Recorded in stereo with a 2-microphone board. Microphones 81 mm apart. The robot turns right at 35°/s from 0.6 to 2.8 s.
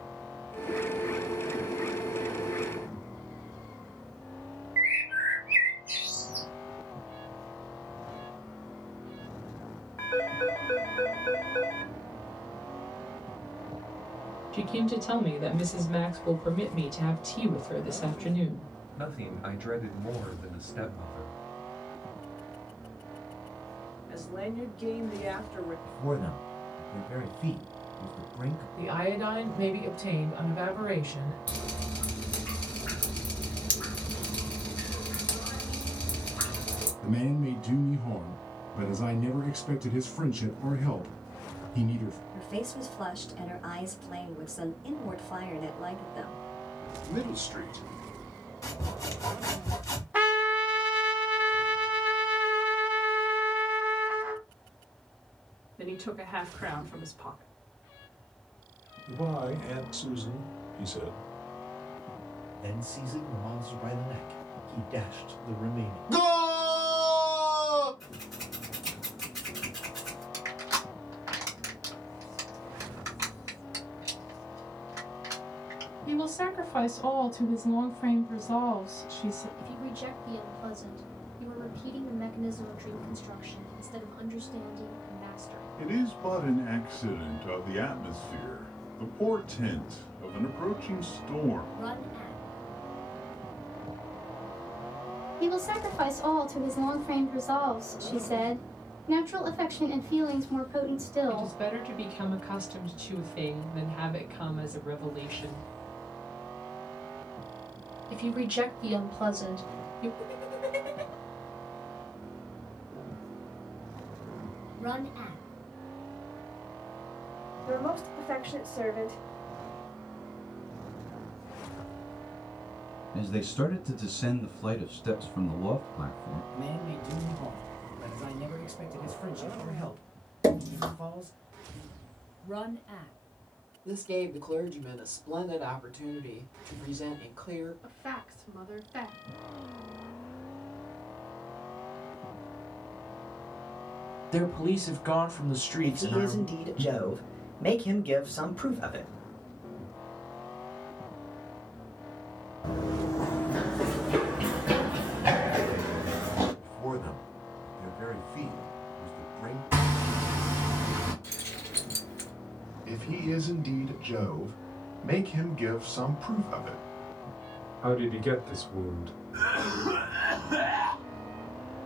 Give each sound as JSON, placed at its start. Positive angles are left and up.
{"t": 4.8, "sound": "a bird", "side_deg": -25, "distance_m": 1.0}
{"t": 10.0, "sound": "a phone ringing", "side_deg": 35, "distance_m": 0.6}
{"t": 14.5, "sound": "a woman speaking", "side_deg": 5, "distance_m": 1.5}
{"t": 19.0, "sound": "a man speaking", "side_deg": -15, "distance_m": 1.2}
{"t": 24.1, "sound": "a woman speaking", "side_deg": 0, "distance_m": 0.9}
{"t": 25.9, "sound": "a man speaking", "side_deg": 20, "distance_m": 1.4}
{"t": 28.8, "sound": "a woman speaking", "side_deg": -30, "distance_m": 1.9}
{"t": 31.5, "sound": "dripping", "side_deg": 20, "distance_m": 1.2}
{"t": 37.0, "sound": "a man speaking", "side_deg": -10, "distance_m": 1.2}
{"t": 42.3, "sound": "a woman speaking", "side_deg": 5, "distance_m": 1.1}
{"t": 47.1, "sound": "a man speaking", "side_deg": -30, "distance_m": 1.3}
{"t": 48.6, "sound": "sawing", "side_deg": 40, "distance_m": 0.9}
{"t": 50.1, "sound": "a trumpet", "side_deg": -20, "distance_m": 0.5}
{"t": 55.8, "sound": "a woman speaking", "side_deg": -15, "distance_m": 1.5}
{"t": 59.1, "sound": "a man speaking", "side_deg": -5, "distance_m": 1.0}
{"t": 62.6, "sound": "a man speaking", "side_deg": -20, "distance_m": 1.8}
{"t": 66.1, "sound": "a shout", "side_deg": 25, "distance_m": 1.2}
{"t": 68.0, "sound": "scissors", "side_deg": 0, "distance_m": 1.8}
{"t": 70.3, "sound": "crushing", "side_deg": -40, "distance_m": 1.6}
{"t": 76.1, "sound": "a woman speaking", "side_deg": 35, "distance_m": 1.1}
{"t": 79.6, "sound": "a woman speaking", "side_deg": -25, "distance_m": 1.4}
{"t": 85.8, "sound": "a man speaking", "side_deg": 20, "distance_m": 0.9}
{"t": 91.7, "sound": "a woman speaking", "side_deg": 5, "distance_m": 1.7}
{"t": 95.4, "sound": "a woman speaking", "side_deg": -35, "distance_m": 1.1}
{"t": 101.3, "sound": "a woman speaking", "side_deg": -15, "distance_m": 1.4}
{"t": 108.1, "sound": "a woman speaking", "side_deg": -20, "distance_m": 1.3}
{"t": 110.2, "sound": "laughter", "side_deg": -25, "distance_m": 1.2}
{"t": 114.8, "sound": "a woman speaking", "side_deg": -35, "distance_m": 2.0}
{"t": 117.7, "sound": "a woman speaking", "side_deg": -20, "distance_m": 1.0}
{"t": 123.1, "sound": "a man speaking", "side_deg": 15, "distance_m": 1.4}
{"t": 126.5, "sound": "a man speaking", "side_deg": -15, "distance_m": 1.0}
{"t": 130.4, "sound": "dripping", "side_deg": -45, "distance_m": 1.5}
{"t": 132.4, "sound": "a woman speaking", "side_deg": 10, "distance_m": 1.3}
{"t": 133.8, "sound": "a woman speaking", "side_deg": -20, "distance_m": 1.0}
{"t": 137.8, "sound": "a woman speaking", "side_deg": -10, "distance_m": 1.0}
{"t": 144.3, "sound": "a man speaking", "side_deg": 30, "distance_m": 1.0}
{"t": 145.8, "sound": "a man speaking", "side_deg": 20, "distance_m": 1.0}
{"t": 152.6, "sound": "running footsteps", "side_deg": 65, "distance_m": 0.6}
{"t": 156.6, "sound": "a man speaking", "side_deg": 25, "distance_m": 1.0}
{"t": 159.7, "sound": "hammering", "side_deg": -25, "distance_m": 1.7}
{"t": 161.2, "sound": "keys jangling", "side_deg": 35, "distance_m": 1.2}
{"t": 162.9, "sound": "a man speaking", "side_deg": -15, "distance_m": 1.3}
{"t": 167.8, "sound": "a man speaking", "side_deg": -25, "distance_m": 1.6}
{"t": 169.3, "sound": "a cough", "side_deg": -35, "distance_m": 2.0}